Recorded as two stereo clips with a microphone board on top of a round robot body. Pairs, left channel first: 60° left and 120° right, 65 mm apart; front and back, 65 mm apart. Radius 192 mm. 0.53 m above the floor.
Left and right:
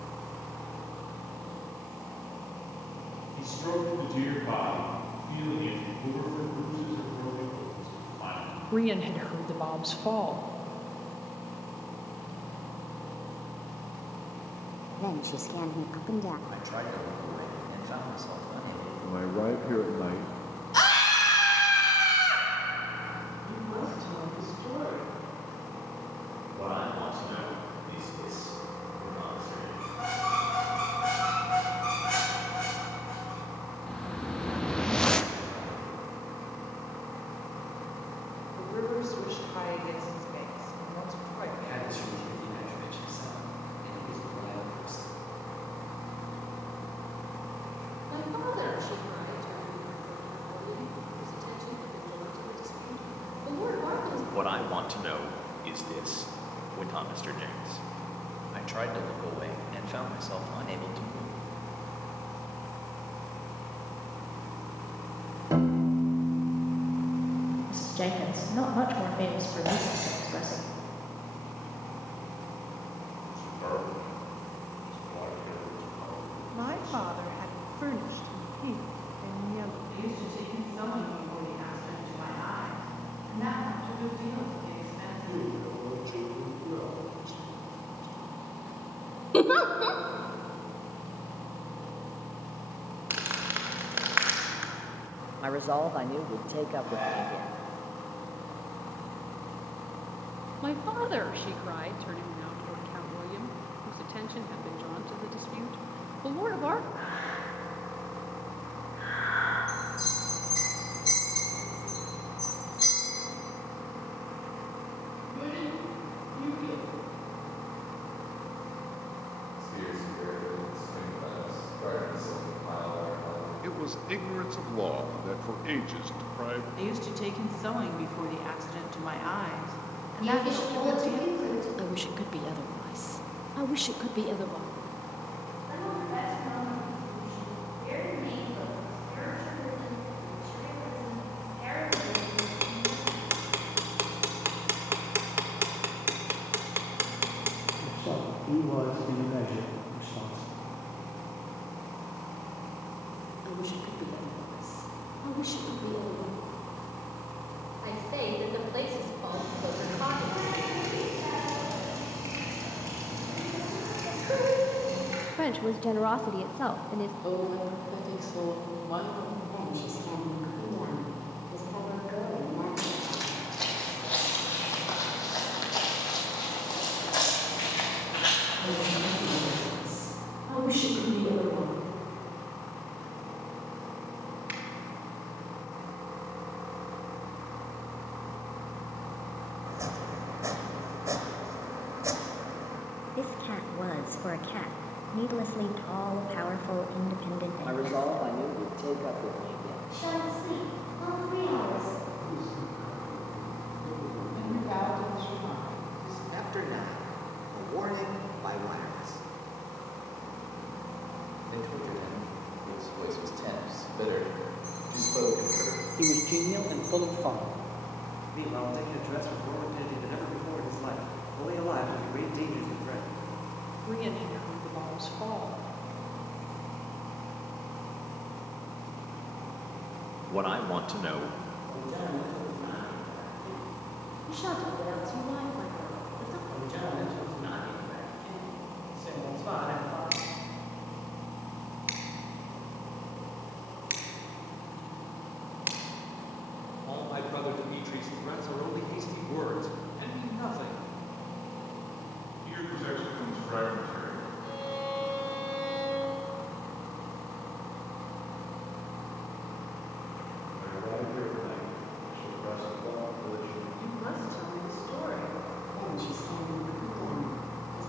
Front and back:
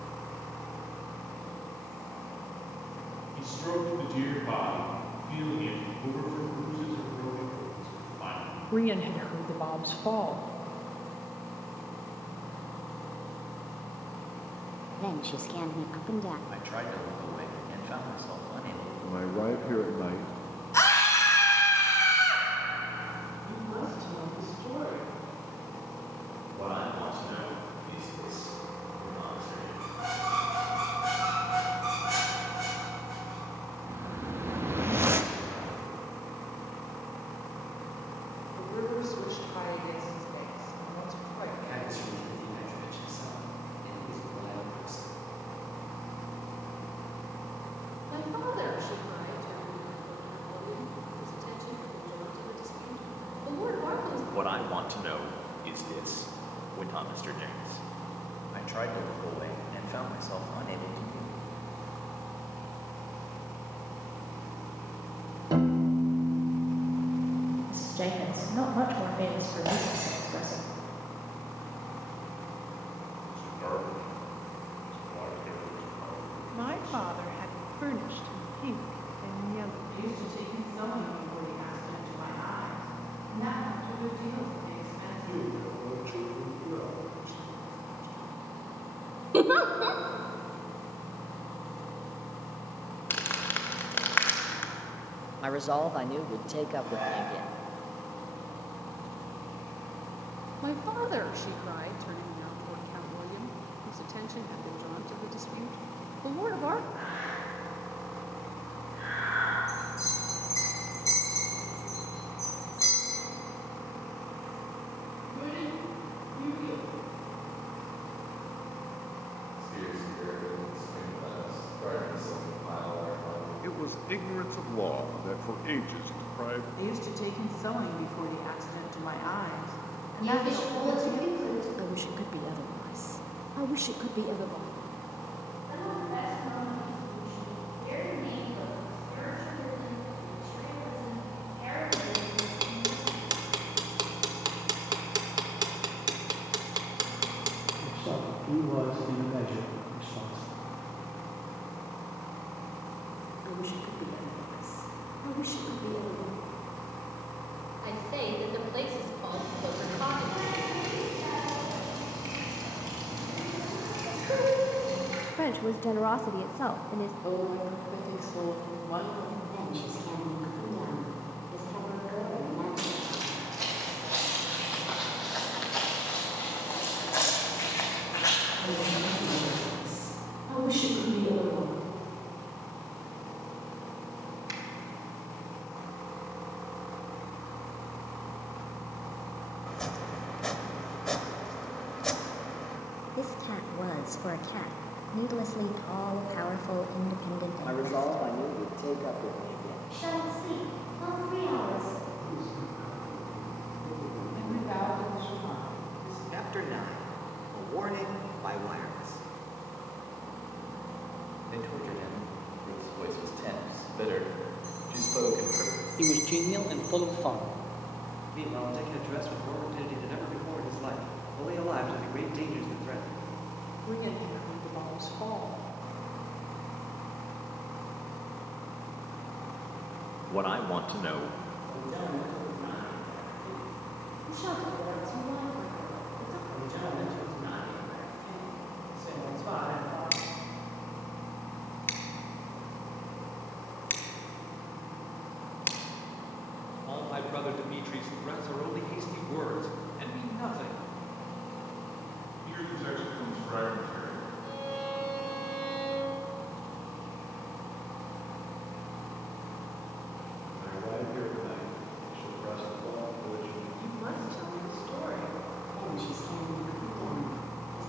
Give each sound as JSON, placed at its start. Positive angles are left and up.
{"t": 3.4, "sound": "a man speaking", "azimuth_deg": 90, "distance_m": 4.5}
{"t": 8.7, "sound": "a woman speaking", "azimuth_deg": -25, "distance_m": 1.1}
{"t": 15.0, "sound": "a woman speaking", "azimuth_deg": 65, "distance_m": 0.8}
{"t": 16.5, "sound": "a man speaking", "azimuth_deg": -125, "distance_m": 2.0}
{"t": 19.0, "sound": "a man speaking", "azimuth_deg": 35, "distance_m": 0.8}
{"t": 20.7, "sound": "a scream", "azimuth_deg": 40, "distance_m": 1.6}
{"t": 23.4, "sound": "a woman speaking", "azimuth_deg": -150, "distance_m": 5.0}
{"t": 26.5, "sound": "a man speaking", "azimuth_deg": -170, "distance_m": 4.0}
{"t": 29.8, "sound": "a squeak", "azimuth_deg": 140, "distance_m": 3.0}
{"t": 33.9, "sound": "a whoosh", "azimuth_deg": 140, "distance_m": 0.8}
{"t": 38.6, "sound": "a woman speaking", "azimuth_deg": 20, "distance_m": 2.5}
{"t": 41.6, "sound": "a man speaking", "azimuth_deg": 130, "distance_m": 4.0}
{"t": 48.1, "sound": "a woman speaking", "azimuth_deg": -145, "distance_m": 3.0}
{"t": 54.3, "sound": "a man speaking", "azimuth_deg": -175, "distance_m": 1.4}
{"t": 58.5, "sound": "a man speaking", "azimuth_deg": -35, "distance_m": 1.6}
{"t": 65.5, "sound": "a piano", "azimuth_deg": -165, "distance_m": 1.0}
{"t": 67.7, "sound": "a woman speaking", "azimuth_deg": 130, "distance_m": 1.3}
{"t": 69.7, "sound": "breaking glass", "azimuth_deg": -170, "distance_m": 4.5}
{"t": 73.2, "sound": "a man speaking", "azimuth_deg": 75, "distance_m": 3.0}
{"t": 76.5, "sound": "a woman speaking", "azimuth_deg": -135, "distance_m": 1.2}
{"t": 79.9, "sound": "a woman speaking", "azimuth_deg": 175, "distance_m": 6.0}
{"t": 85.3, "sound": "a man speaking", "azimuth_deg": -135, "distance_m": 3.0}
{"t": 89.3, "sound": "a giggle", "azimuth_deg": 125, "distance_m": 0.9}
{"t": 93.1, "sound": "crumpling", "azimuth_deg": -60, "distance_m": 0.8}
{"t": 95.4, "sound": "a man speaking", "azimuth_deg": -100, "distance_m": 0.6}
{"t": 96.7, "sound": "dishes clattering", "azimuth_deg": -165, "distance_m": 6.0}
{"t": 100.6, "sound": "a woman speaking", "azimuth_deg": 180, "distance_m": 1.0}
{"t": 107.0, "sound": "breathing", "azimuth_deg": 120, "distance_m": 3.5}
{"t": 109.7, "sound": "a bell", "azimuth_deg": 50, "distance_m": 4.0}
{"t": 115.2, "sound": "a child speaking", "azimuth_deg": 150, "distance_m": 4.5}
{"t": 119.6, "sound": "a man speaking", "azimuth_deg": 105, "distance_m": 3.0}
{"t": 123.6, "sound": "a man speaking", "azimuth_deg": -50, "distance_m": 0.8}
{"t": 126.8, "sound": "a woman speaking", "azimuth_deg": -25, "distance_m": 1.4}
{"t": 130.2, "sound": "a woman speaking", "azimuth_deg": 155, "distance_m": 5.0}
{"t": 131.8, "sound": "a woman speaking", "azimuth_deg": 150, "distance_m": 0.9}
{"t": 135.7, "sound": "a woman speaking", "azimuth_deg": 170, "distance_m": 4.0}
{"t": 141.9, "sound": "ticking", "azimuth_deg": -175, "distance_m": 0.7}
{"t": 147.8, "sound": "a man speaking", "azimuth_deg": 110, "distance_m": 1.4}
{"t": 153.4, "sound": "a woman speaking", "azimuth_deg": 45, "distance_m": 1.9}
{"t": 157.8, "sound": "a woman speaking", "azimuth_deg": -160, "distance_m": 2.5}
{"t": 159.3, "sound": "a running tap", "azimuth_deg": -165, "distance_m": 2.5}
{"t": 165.4, "sound": "a woman speaking", "azimuth_deg": 5, "distance_m": 0.7}
{"t": 167.2, "sound": "a woman speaking", "azimuth_deg": 45, "distance_m": 2.5}
{"t": 169.5, "sound": "a woman speaking", "azimuth_deg": 110, "distance_m": 3.0}
{"t": 172.8, "sound": "footsteps", "azimuth_deg": 155, "distance_m": 1.6}
{"t": 178.6, "sound": "a woman speaking", "azimuth_deg": -170, "distance_m": 5.0}
{"t": 184.5, "sound": "a finger snap", "azimuth_deg": 180, "distance_m": 2.0}
{"t": 189.7, "sound": "chopping", "azimuth_deg": -80, "distance_m": 1.3}
{"t": 193.2, "sound": "a woman speaking", "azimuth_deg": 10, "distance_m": 0.9}
{"t": 197.6, "sound": "a man speaking", "azimuth_deg": -40, "distance_m": 1.2}
{"t": 199.9, "sound": "a woman speaking", "azimuth_deg": 85, "distance_m": 3.0}
{"t": 202.2, "sound": "a man speaking", "azimuth_deg": 150, "distance_m": 4.5}
{"t": 204.3, "sound": "a woman speaking", "azimuth_deg": 65, "distance_m": 5.0}
{"t": 206.3, "sound": "a man speaking", "azimuth_deg": -130, "distance_m": 1.9}
{"t": 211.5, "sound": "a man speaking", "azimuth_deg": -130, "distance_m": 2.0}
{"t": 214.6, "sound": "a bell", "azimuth_deg": 120, "distance_m": 3.5}
{"t": 216.0, "sound": "a man speaking", "azimuth_deg": -75, "distance_m": 1.1}
{"t": 218.3, "sound": "a man speaking", "azimuth_deg": 110, "distance_m": 2.5}
{"t": 223.9, "sound": "a woman speaking", "azimuth_deg": -25, "distance_m": 1.5}
{"t": 230.3, "sound": "a man speaking", "azimuth_deg": -50, "distance_m": 0.9}
{"t": 231.7, "sound": "a man speaking", "azimuth_deg": -135, "distance_m": 2.5}
{"t": 234.3, "sound": "a woman speaking", "azimuth_deg": 150, "distance_m": 1.6}
{"t": 236.5, "sound": "a man speaking", "azimuth_deg": 160, "distance_m": 4.0}
{"t": 240.1, "sound": "scissors", "azimuth_deg": -60, "distance_m": 1.0}
{"t": 246.9, "sound": "a man speaking", "azimuth_deg": 75, "distance_m": 2.0}
{"t": 252.4, "sound": "a man speaking", "azimuth_deg": 125, "distance_m": 5.5}
{"t": 254.4, "sound": "a violin", "azimuth_deg": 70, "distance_m": 3.5}
{"t": 260.5, "sound": "a man speaking", "azimuth_deg": 115, "distance_m": 3.5}
{"t": 263.8, "sound": "a woman speaking", "azimuth_deg": 110, "distance_m": 3.0}
{"t": 265.7, "sound": "a woman speaking", "azimuth_deg": 90, "distance_m": 5.0}